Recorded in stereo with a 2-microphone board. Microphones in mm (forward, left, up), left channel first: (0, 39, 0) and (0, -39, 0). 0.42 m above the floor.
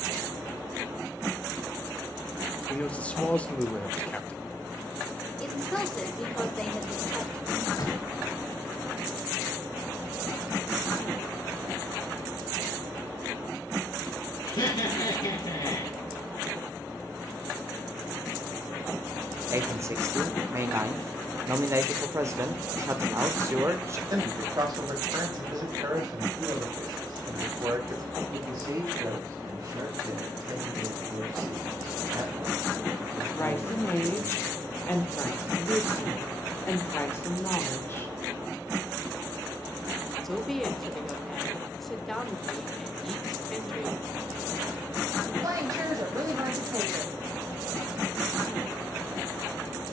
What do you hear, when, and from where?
2.7 s a man speaking: 20° left (ahead or behind), 0.8 m
5.4 s a woman speaking: 15° left (ahead or behind), 1.5 m
7.8 s knocking: 70° left (ahead or behind), 6 m
14.4 s laughter: 80° left, 5 m
19.5 s a man speaking: 35° right (ahead or behind), 0.9 m
24.1 s a man speaking: 55° right (ahead or behind), 2 m
28.3 s a man speaking: 55° right (ahead or behind), 3 m
33.3 s a woman speaking: 35° left (ahead or behind), 0.9 m
40.2 s a woman speaking: 5° left (ahead or behind), 1.0 m
45.4 s a woman speaking: 45° right (ahead or behind), 2.5 m